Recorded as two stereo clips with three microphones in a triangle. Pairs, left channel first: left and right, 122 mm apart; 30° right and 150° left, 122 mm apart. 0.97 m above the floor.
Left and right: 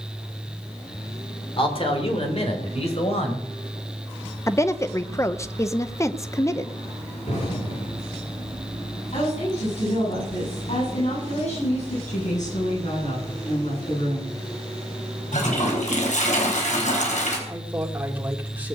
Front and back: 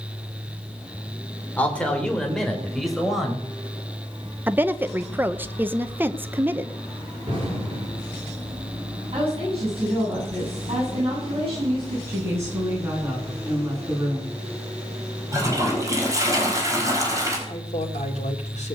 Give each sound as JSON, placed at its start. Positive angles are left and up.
{"t": 1.6, "sound": "a man speaking", "azimuth_deg": 45, "distance_m": 3.0}
{"t": 4.5, "sound": "a woman speaking", "azimuth_deg": 100, "distance_m": 0.7}
{"t": 7.3, "sound": "an explosion", "azimuth_deg": 105, "distance_m": 7.0}
{"t": 9.1, "sound": "a woman speaking", "azimuth_deg": 110, "distance_m": 10.0}
{"t": 12.1, "sound": "a woman speaking", "azimuth_deg": 85, "distance_m": 9.5}
{"t": 15.3, "sound": "a toilet flushing", "azimuth_deg": 85, "distance_m": 4.5}
{"t": 17.5, "sound": "a man speaking", "azimuth_deg": -15, "distance_m": 3.0}